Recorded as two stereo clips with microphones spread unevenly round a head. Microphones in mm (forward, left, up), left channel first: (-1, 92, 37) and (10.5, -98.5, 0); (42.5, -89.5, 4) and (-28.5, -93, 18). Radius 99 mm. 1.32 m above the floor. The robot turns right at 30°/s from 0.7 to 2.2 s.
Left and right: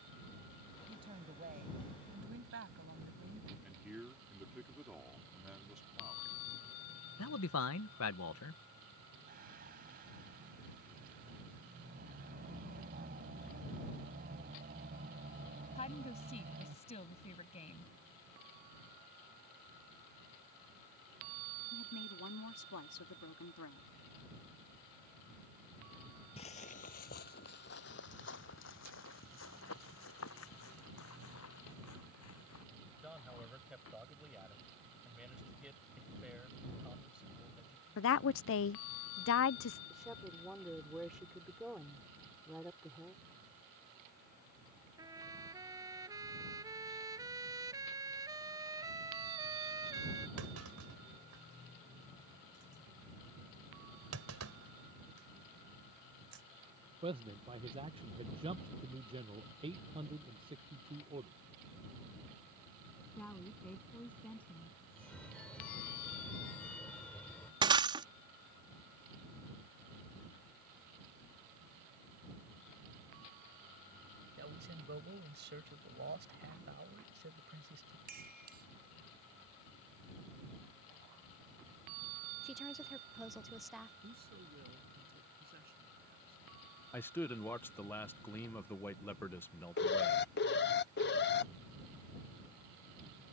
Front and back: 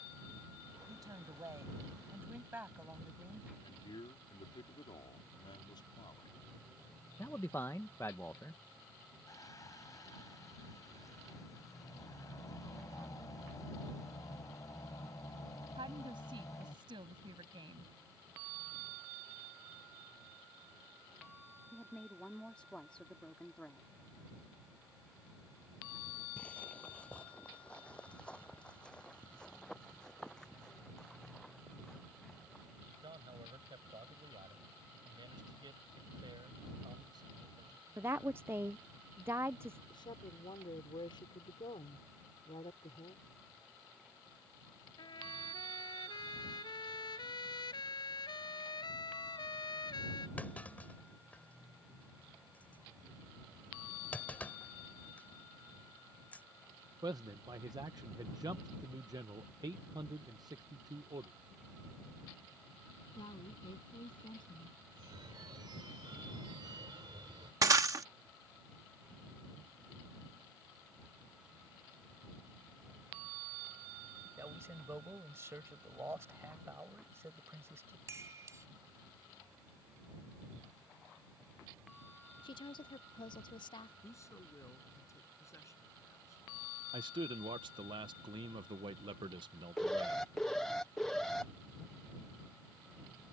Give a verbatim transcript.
He turned away and went back along the green field. And here, in the thick of it all, a man was plowing. That would be fine, cried Walter. Hide and go seek was still the favorite game. He had made one more splice with the broken thread. John, however, kept doggedly at it and managed to get a fair common school education. For that which they died to... The shepherd wondered where she could be going, right up the hill. The President, by his action, had jumped the new general eight hundred sixty-two orders. Sally faithfully sent him. Shall we send Bobo in search of the lost half hour? Said the princess to... She turns with her proposal to a staff. Whoso will can take possession of it. I stood and watched the last gleam of the white leopardess melt away.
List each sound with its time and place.
0.9 s a woman speaking: 155° right; by 3.5 s 120° right
3.6 s a man speaking: straight ahead
7.2 s a man speaking: 75° left
9.3 s singing: 35° right
15.8 s a woman speaking: 150° left
21.7 s a woman speaking: 90° left
26.4 s footsteps: 85° left; by 32.6 s 95° left
33.0 s a man speaking: 175° right
38.0 s a woman speaking: 110° left
39.9 s a woman speaking: 5° left
45.0 s a trumpet: 10° right
50.4 s a clunk: 70° right
57.0 s a man speaking: 150° right
63.1 s a woman speaking: 10° left
64.9 s a phone ringing: 175° left
67.6 s breaking glass: 160° right
74.4 s a man speaking: 125° right
78.1 s a chime: 130° right
82.4 s a woman speaking: 5° left
84.0 s a man speaking: 45° right
86.9 s a man speaking: 175° left
89.8 s an alarm: 75° left